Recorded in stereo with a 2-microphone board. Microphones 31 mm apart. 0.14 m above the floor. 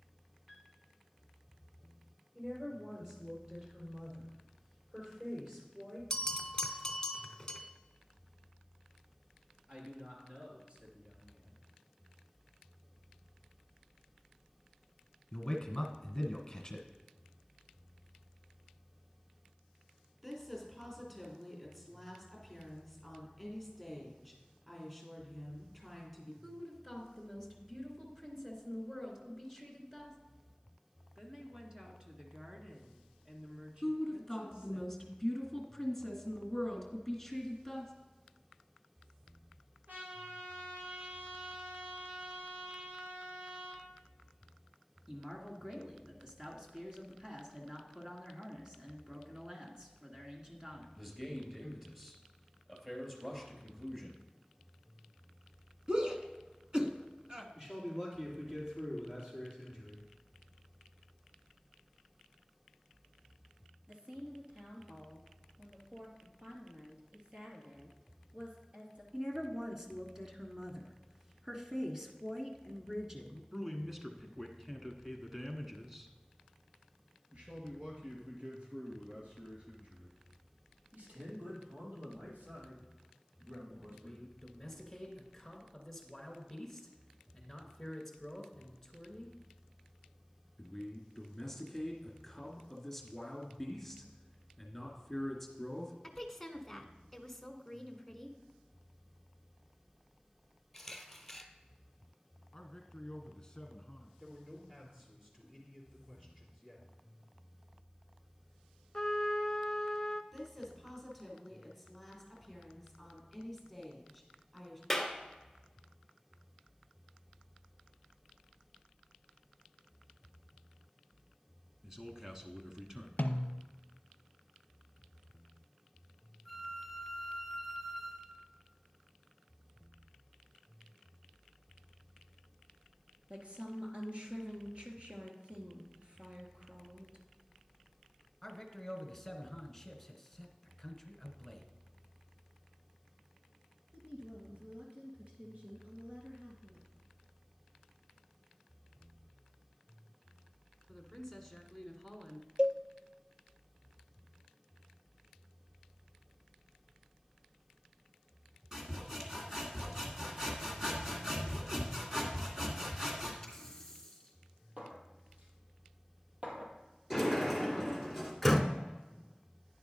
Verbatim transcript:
He never once looked at her mother, her face white. I do not know, said the young man. You'll wake him up, and then you'll catch it. This is positively its last appearance on any stage, I assured him, trying to be... Who would have thought the most beautiful princess in the world would be treated thus? Then they went out to the garden, and the merchant... Who would have thought the most beautiful princess in the world would be treated thus? He marveled greatly that the stout spears of the past had not put on their harness and broken a lance for their ancient honor. This gained impetus. Affairs rushed to conclusion. We shall be lucky if we get through without serious injury. The scene in the town hall on the fourth and final night, a Saturday, was as the... He never once looked at her mother, her face white and rigid. Early Mister Pickwick can't have paid the damages. We shall be lucky if we get through without serious injury. He's ten good pounds on the light side. Will you domesticate a cub of this wild beast and not fear its growth and maturity? Did we domesticate a cub of this wild beast and not fear its growth? I picked some of that. It was so green and pretty. Our victory over the Seven Huns. There were no answers to any of the questions yet. This is positively its last appearance on any stage, I assure. Miss Oldcastle would have returned. Like some unshriven churchyard thing, the friar crawled. Our victory over the Seven Han ships has set the country ablaze. Sydney dwelled with reluctant attention on the latter half of it. For the Princess Jacqueline of Holland.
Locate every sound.
0.5 s a piano: 20° right (ahead or behind), 2.5 m
2.4 s a woman speaking: 25° right (ahead or behind), 5 m
6.1 s a bell: 20° left (ahead or behind), 0.9 m
9.7 s a man speaking: 40° right (ahead or behind), 3 m
15.3 s a man speaking: 20° left (ahead or behind), 1.3 m
20.2 s a woman speaking: 5° right (ahead or behind), 4 m
26.4 s a woman speaking: 10° right (ahead or behind), 2 m
31.1 s a woman speaking: 30° right (ahead or behind), 1.9 m
33.8 s a woman speaking: 5° left (ahead or behind), 2 m
39.9 s a trumpet: 70° right (ahead or behind), 4 m
45.1 s a man speaking: 25° right (ahead or behind), 1.8 m
51.0 s a man speaking: 10° right (ahead or behind), 2.5 m
55.9 s a shout: 30° right (ahead or behind), 1.2 m
57.5 s a man speaking: 25° right (ahead or behind), 4 m
63.9 s a woman speaking: 40° right (ahead or behind), 3 m
69.1 s a woman speaking: 20° right (ahead or behind), 1.3 m
73.5 s a man speaking: 10° right (ahead or behind), 1.1 m
77.3 s a man speaking: 50° right (ahead or behind), 2.5 m
80.9 s a man speaking: 75° right (ahead or behind), 4 m
83.9 s a man speaking: 5° left (ahead or behind), 1.9 m
90.6 s a man speaking: 5° left (ahead or behind), 2.5 m
96.0 s a woman speaking: 5° left (ahead or behind), 1.1 m
100.7 s a camera shutter: 5° left (ahead or behind), 1.0 m
102.5 s a man speaking: 25° left (ahead or behind), 1.2 m
104.2 s a man speaking: 20° right (ahead or behind), 3.5 m
108.9 s a trumpet: 20° left (ahead or behind), 0.7 m
110.3 s a woman speaking: 5° right (ahead or behind), 4 m
114.9 s a clap: 5° left (ahead or behind), 1.6 m
121.8 s a man speaking: 20° right (ahead or behind), 1.1 m
123.2 s a snare drum: 70° left (ahead or behind), 0.6 m
126.5 s a flute: 5° right (ahead or behind), 3.5 m
133.3 s a woman speaking: 45° right (ahead or behind), 2 m
138.4 s a man speaking: 10° left (ahead or behind), 1.4 m
143.9 s a woman speaking: 50° right (ahead or behind), 2.0 m
150.9 s a woman speaking: 5° right (ahead or behind), 1.2 m
152.6 s a cowbell: 30° right (ahead or behind), 0.5 m
158.7 s sawing: 20° right (ahead or behind), 1.8 m
163.4 s a running tap: 15° left (ahead or behind), 3 m
164.8 s a clink: 50° right (ahead or behind), 2 m
167.1 s a sliding door: 10° right (ahead or behind), 2.5 m
168.4 s a door slam: 5° left (ahead or behind), 0.9 m